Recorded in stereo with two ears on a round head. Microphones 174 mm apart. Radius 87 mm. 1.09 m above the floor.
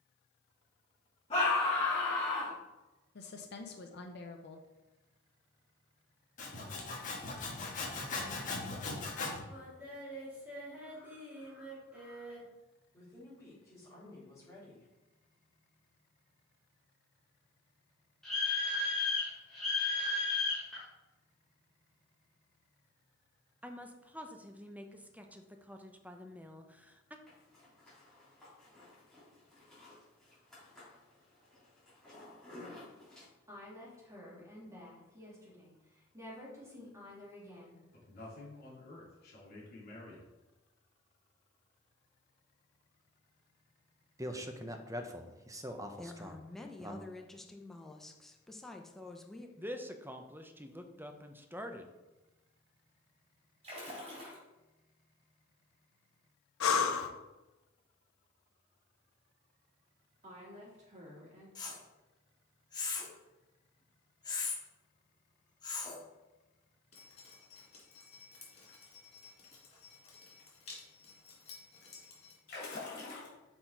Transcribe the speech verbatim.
The suspense was unbearable. Within a week, his army was ready. I must positively make a sketch of the cottage by the mill. I... I left Herb and Bath yesterday, never to see either again. But nothing on earth shall make me marry. Bill shook him up dreadful. He's so awful there strong. There are many um, other interesting mollusks, besides those we... This accomplished, he looked up and started. I left her and...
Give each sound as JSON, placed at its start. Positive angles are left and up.
{"t": 1.3, "sound": "a scream", "side_deg": 30, "distance_m": 2.0}
{"t": 3.1, "sound": "a woman speaking", "side_deg": 55, "distance_m": 0.6}
{"t": 6.4, "sound": "sawing", "side_deg": 40, "distance_m": 1.5}
{"t": 9.5, "sound": "singing", "side_deg": -10, "distance_m": 2.5}
{"t": 12.9, "sound": "a woman speaking", "side_deg": 15, "distance_m": 3.0}
{"t": 18.2, "sound": "a scream", "side_deg": 0, "distance_m": 1.2}
{"t": 23.6, "sound": "a woman speaking", "side_deg": -10, "distance_m": 0.6}
{"t": 27.3, "sound": "a zipper", "side_deg": 5, "distance_m": 3.0}
{"t": 33.5, "sound": "a woman speaking", "side_deg": -15, "distance_m": 2.5}
{"t": 37.9, "sound": "a man speaking", "side_deg": 55, "distance_m": 3.0}
{"t": 44.2, "sound": "a man speaking", "side_deg": -15, "distance_m": 0.6}
{"t": 46.0, "sound": "a woman speaking", "side_deg": 0, "distance_m": 0.6}
{"t": 49.6, "sound": "a man speaking", "side_deg": -10, "distance_m": 0.5}
{"t": 53.6, "sound": "a splash", "side_deg": -35, "distance_m": 3.0}
{"t": 56.6, "sound": "breathing", "side_deg": 75, "distance_m": 0.7}
{"t": 60.2, "sound": "a woman speaking", "side_deg": -35, "distance_m": 2.0}
{"t": 61.5, "sound": "a whoosh", "side_deg": 20, "distance_m": 0.9}
{"t": 66.9, "sound": "dripping", "side_deg": 35, "distance_m": 3.0}
{"t": 72.5, "sound": "a splash", "side_deg": 55, "distance_m": 2.5}